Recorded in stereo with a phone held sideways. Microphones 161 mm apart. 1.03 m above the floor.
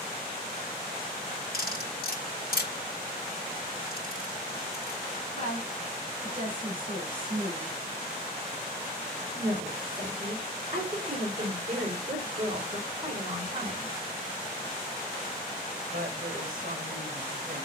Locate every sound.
1.5 s cutlery clinking: 70° left (ahead or behind), 2.5 m
5.3 s a woman speaking: 60° right (ahead or behind), 3.5 m
9.3 s a woman speaking: 35° right (ahead or behind), 4 m
15.9 s a woman speaking: 60° right (ahead or behind), 4.5 m